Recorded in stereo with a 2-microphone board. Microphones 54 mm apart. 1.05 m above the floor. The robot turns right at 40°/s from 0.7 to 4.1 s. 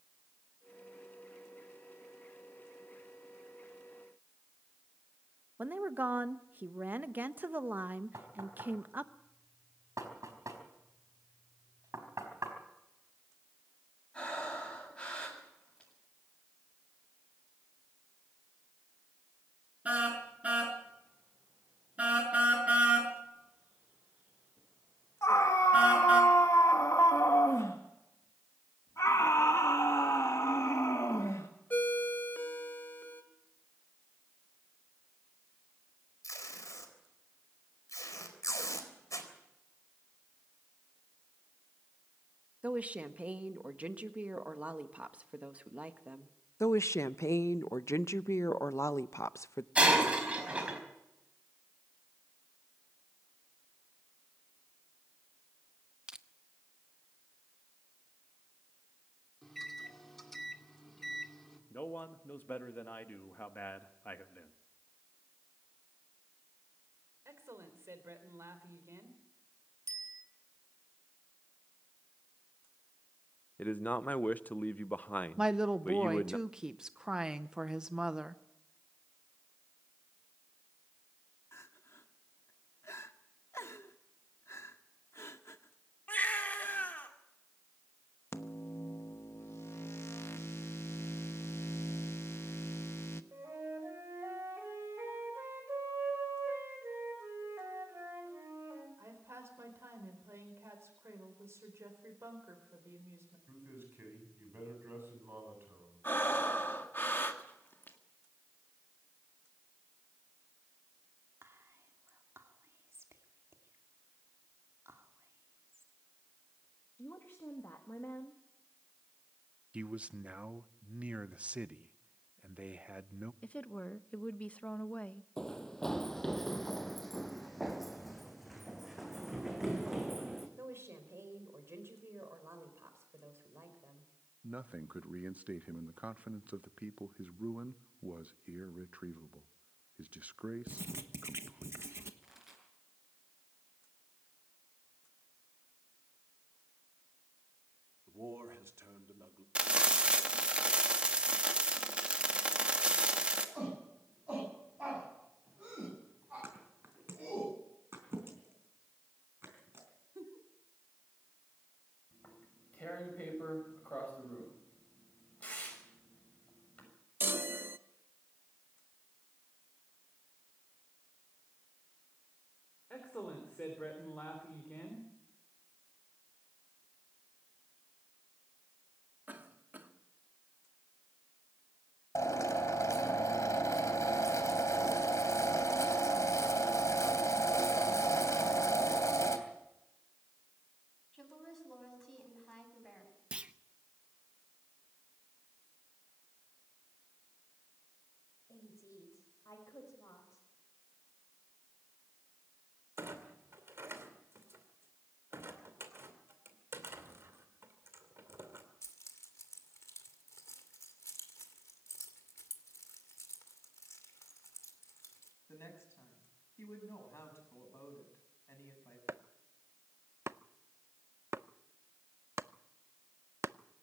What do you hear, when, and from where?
5.6 s a woman speaking: 35° right (ahead or behind), 0.8 m
8.1 s knocking: 80° right, 4.5 m
14.1 s breathing: 20° left (ahead or behind), 8 m
19.9 s a car horn: 25° right (ahead or behind), 5.5 m
25.2 s a scream: 70° left (ahead or behind), 1.8 m
31.7 s a ringtone: 35° left (ahead or behind), 2 m
36.2 s tape being pulled: 85° left, 4 m
42.6 s a woman speaking: 25° right (ahead or behind), 1.3 m
46.6 s a woman speaking: 65° left (ahead or behind), 0.6 m
49.8 s breaking glass: 25° right (ahead or behind), 4.5 m
56.1 s crushing: 15° right (ahead or behind), 0.8 m
59.4 s a microwave: 5° left (ahead or behind), 2 m
61.7 s a man speaking: 40° left (ahead or behind), 1.3 m
67.2 s a man speaking: 55° right (ahead or behind), 3 m
69.9 s a bicycle bell: 65° right (ahead or behind), 4 m
73.6 s a man speaking: 30° left (ahead or behind), 0.5 m
75.4 s a woman speaking: 15° right (ahead or behind), 0.7 m
81.5 s crying: 55° left (ahead or behind), 1.2 m
86.1 s a baby crying: 30° left (ahead or behind), 2.5 m
88.3 s a microwave: 55° left (ahead or behind), 1.0 m
93.3 s a flute: 50° right (ahead or behind), 6 m
99.0 s a woman speaking: 55° right (ahead or behind), 5 m
103.5 s a man speaking: 45° right (ahead or behind), 8 m
106.0 s breathing: 45° left (ahead or behind), 2 m
111.4 s whispering: 55° right (ahead or behind), 2.5 m
117.0 s a woman speaking: 50° left (ahead or behind), 1.8 m
119.7 s a man speaking: 25° right (ahead or behind), 0.5 m
123.4 s a woman speaking: 25° left (ahead or behind), 0.7 m
125.4 s running footsteps: 15° left (ahead or behind), 1.2 m; by 130.5 s 5° right (ahead or behind), 3.5 m
130.6 s a woman speaking: 50° right (ahead or behind), 4.5 m
134.4 s a man speaking: 25° right (ahead or behind), 0.6 m
140.7 s writing: 55° right (ahead or behind), 1.3 m
142.2 s a pop: 5° right (ahead or behind), 7 m
148.1 s a man speaking: 55° right (ahead or behind), 1.7 m
149.6 s frying: 25° right (ahead or behind), 2 m
153.6 s a shout: 15° right (ahead or behind), 10 m
156.4 s a thud: 45° right (ahead or behind), 4 m
160.2 s a giggle: 75° right (ahead or behind), 2.5 m
162.1 s tearing paper: 25° left (ahead or behind), 7 m
167.2 s a chime: 40° right (ahead or behind), 0.8 m
172.9 s a man speaking: 25° left (ahead or behind), 4 m
179.3 s a cough: 35° right (ahead or behind), 2.5 m
182.2 s a drill: 75° left (ahead or behind), 3 m
191.1 s a woman speaking: 10° left (ahead or behind), 8 m
193.3 s a clunk: 20° right (ahead or behind), 0.7 m
198.5 s a woman speaking: 80° left, 5 m
203.0 s a clunk: 50° right (ahead or behind), 2.5 m
208.8 s keys jangling: 65° left (ahead or behind), 2.5 m
215.5 s a woman speaking: 55° left (ahead or behind), 6.5 m
219.1 s chopping: 55° right (ahead or behind), 0.5 m